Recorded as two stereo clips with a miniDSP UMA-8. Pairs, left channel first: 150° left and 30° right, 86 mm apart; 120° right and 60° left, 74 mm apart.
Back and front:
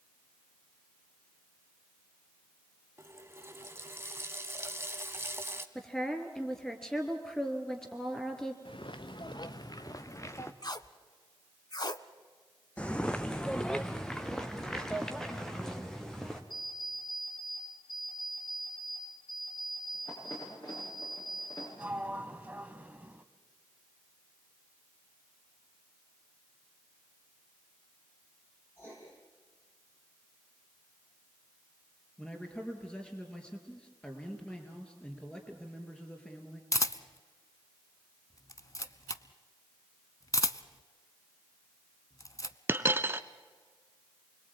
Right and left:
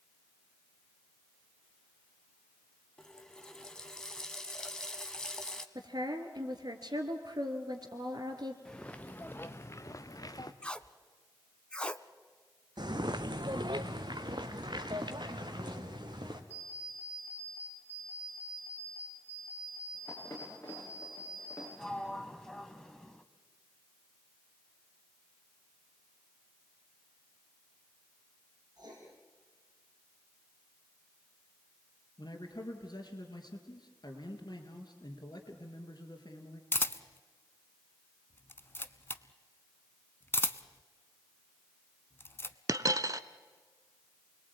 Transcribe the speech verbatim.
With her and with her terrible crew went all our gate. When I recovered possession of my senses, I ran to my house and collected the members of the family.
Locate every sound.
3.0 s a running tap: 45° right, 1.0 m
5.8 s a woman speaking: 65° left, 3 m
8.7 s footsteps: 160° left, 1.4 m; by 10.5 s 150° right, 1.6 m
10.6 s tape being pulled: 165° left, 0.6 m
12.8 s footsteps: 75° left, 0.6 m; by 16.4 s 65° left, 3 m
16.5 s an alarm clock: 175° right, 9.5 m
21.8 s a sliding door: 50° right, 1.1 m
28.8 s writing: 90° left, 8 m
32.2 s a man speaking: 130° right, 3.5 m
36.7 s a camera shutter: 175° right, 0.7 m
42.7 s a dropped coin: 30° left, 0.8 m